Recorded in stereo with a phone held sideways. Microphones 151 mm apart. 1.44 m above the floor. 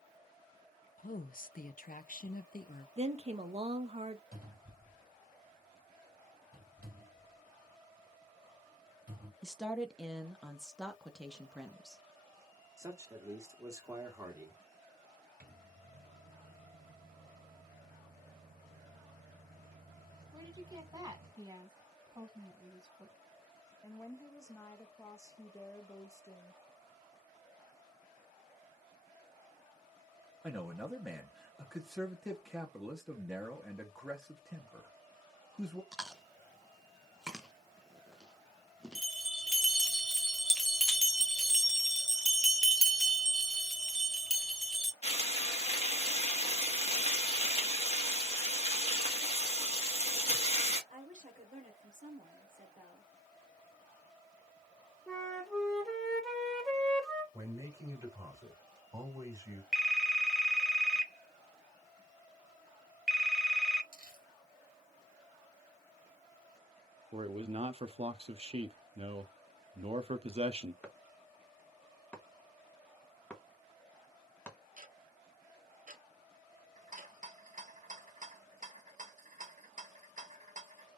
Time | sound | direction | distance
1.0 | a woman speaking | 65° left (ahead or behind) | 0.5 m
3.0 | a woman speaking | 45° right (ahead or behind) | 0.5 m
4.3 | a cupboard door | 75° right (ahead or behind) | 2.0 m
9.4 | a woman speaking | 5° right (ahead or behind) | 0.9 m
12.8 | a man speaking | 20° right (ahead or behind) | 1.7 m
15.4 | a microwave | 80° right | 0.6 m
20.3 | a woman speaking | 25° right (ahead or behind) | 2 m
23.8 | a woman speaking | 20° left (ahead or behind) | 0.8 m
30.4 | a man speaking | centre (ahead or behind) | 0.9 m
35.9 | chewing | 5° right (ahead or behind) | 0.7 m
39.0 | a bell | centre (ahead or behind) | 0.9 m
45.0 | frying | 45° left (ahead or behind) | 1.5 m
50.9 | a woman speaking | 55° right (ahead or behind) | 1.5 m
55.1 | a flute | 5° left (ahead or behind) | 1.5 m
57.3 | a man speaking | 20° right (ahead or behind) | 2 m
59.7 | a phone ringing | 5° right (ahead or behind) | 0.7 m
63.9 | crumpling | 65° right (ahead or behind) | 1.6 m
67.1 | a man speaking | 40° right (ahead or behind) | 0.5 m
70.8 | chopping | 5° left (ahead or behind) | 1.0 m
74.8 | ticking | 60° right (ahead or behind) | 1.0 m
76.8 | a rattle | 55° right (ahead or behind) | 0.9 m